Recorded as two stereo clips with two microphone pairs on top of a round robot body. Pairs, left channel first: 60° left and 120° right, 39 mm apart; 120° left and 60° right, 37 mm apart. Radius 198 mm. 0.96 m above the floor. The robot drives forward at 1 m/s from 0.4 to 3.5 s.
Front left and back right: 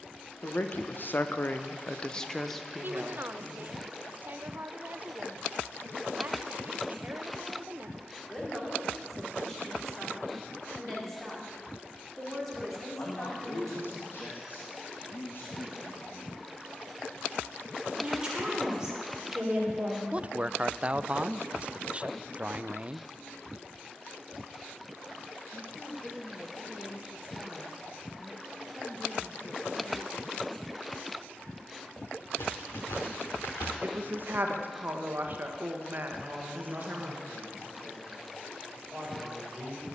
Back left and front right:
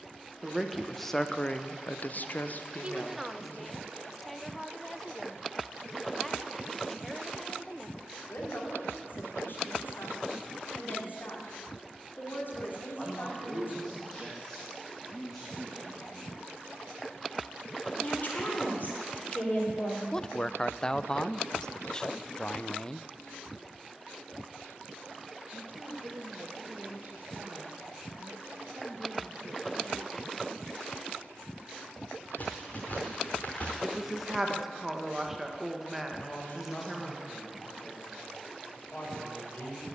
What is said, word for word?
Ricky was succouring a distressed He was female. calm and tender-hearted as a woman, acting inherently independent. "Good God," said Ricky in astonishment, and then stopped. The words were as easy as "I'm not using such You speak too much." "My trials," Julie informed. "What work art thou upon?" asked the bishop, drawing rein. "I found within my creative facade an assembly for purification." It was his habit to call Elisha old man while she was on her mind. "Pardon me,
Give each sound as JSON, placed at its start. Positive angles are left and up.
{"t": 0.4, "sound": "a woman speaking", "azimuth_deg": 25, "distance_m": 1.5}
{"t": 2.8, "sound": "a woman speaking", "azimuth_deg": -115, "distance_m": 0.6}
{"t": 8.3, "sound": "a woman speaking", "azimuth_deg": 150, "distance_m": 3.5}
{"t": 13.0, "sound": "a man speaking", "azimuth_deg": 40, "distance_m": 2.0}
{"t": 18.0, "sound": "a woman speaking", "azimuth_deg": 165, "distance_m": 3.5}
{"t": 20.1, "sound": "a man speaking", "azimuth_deg": -175, "distance_m": 0.6}
{"t": 25.5, "sound": "a woman speaking", "azimuth_deg": -15, "distance_m": 1.4}
{"t": 32.4, "sound": "a crack", "azimuth_deg": 65, "distance_m": 0.7}
{"t": 33.8, "sound": "a woman speaking", "azimuth_deg": -145, "distance_m": 1.5}
{"t": 36.2, "sound": "a man speaking", "azimuth_deg": 170, "distance_m": 5.5}